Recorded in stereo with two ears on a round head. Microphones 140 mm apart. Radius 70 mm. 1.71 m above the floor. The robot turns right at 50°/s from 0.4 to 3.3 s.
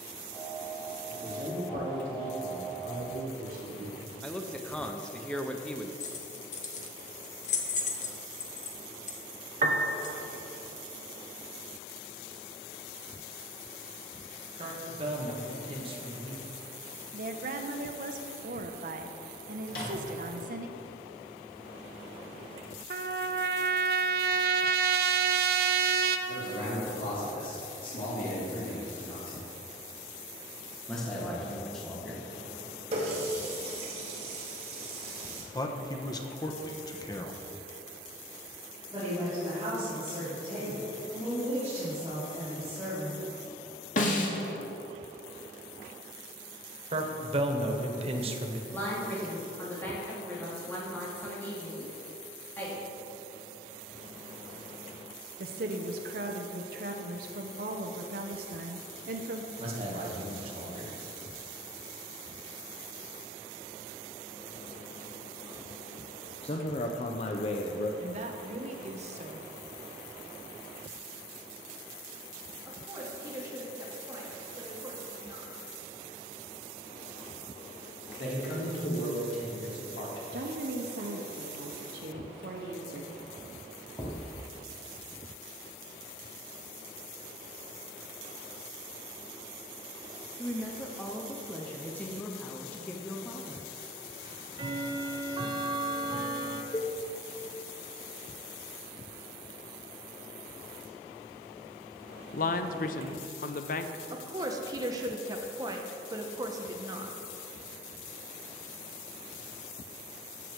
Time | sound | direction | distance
1.1 | a man speaking | 165° right | 3.5 m
4.2 | a man speaking | 5° left (ahead or behind) | 0.9 m
6.0 | keys jangling | 50° left (ahead or behind) | 1.4 m
9.6 | a piano | 45° right (ahead or behind) | 1.3 m
14.6 | a man speaking | 35° right (ahead or behind) | 1.9 m
17.1 | a woman speaking | 55° right (ahead or behind) | 1.0 m
19.7 | a microwave | 65° left (ahead or behind) | 3 m
22.9 | a trumpet | 65° right (ahead or behind) | 0.6 m
26.3 | a man speaking | 65° left (ahead or behind) | 3.5 m
30.9 | a man speaking | 5° left (ahead or behind) | 1.7 m
32.9 | a running tap | 40° right (ahead or behind) | 2 m
35.5 | a man speaking | 25° left (ahead or behind) | 1.0 m
38.9 | a woman speaking | 20° right (ahead or behind) | 4 m
44.0 | a snare drum | 55° left (ahead or behind) | 1.8 m
46.9 | a man speaking | 40° right (ahead or behind) | 1.3 m
48.7 | a woman speaking | 15° left (ahead or behind) | 3.5 m
55.4 | a woman speaking | 65° right (ahead or behind) | 0.8 m
59.6 | a man speaking | 40° right (ahead or behind) | 2.5 m
66.4 | a man speaking | 40° left (ahead or behind) | 0.7 m
68.0 | a woman speaking | 45° right (ahead or behind) | 1.1 m
72.7 | a woman speaking | 20° right (ahead or behind) | 3 m
78.2 | a man speaking | 80° left | 3.5 m
80.3 | a woman speaking | 70° right (ahead or behind) | 1.1 m
84.0 | a thud | 20° left (ahead or behind) | 2 m
90.4 | a woman speaking | 10° left (ahead or behind) | 0.9 m
94.2 | ticking | 30° right (ahead or behind) | 0.8 m
96.7 | a cowbell | 30° left (ahead or behind) | 0.8 m
102.3 | a woman speaking | 55° left (ahead or behind) | 0.7 m
104.1 | a woman speaking | 25° right (ahead or behind) | 1.2 m